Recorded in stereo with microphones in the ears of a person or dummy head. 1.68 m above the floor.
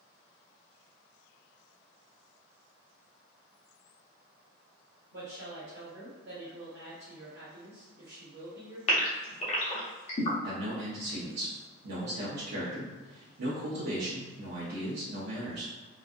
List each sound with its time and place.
5.1 s a woman speaking: 60° right (ahead or behind), 1.2 m
8.9 s a gasp: 40° left (ahead or behind), 0.6 m
10.4 s a man speaking: 65° right (ahead or behind), 0.6 m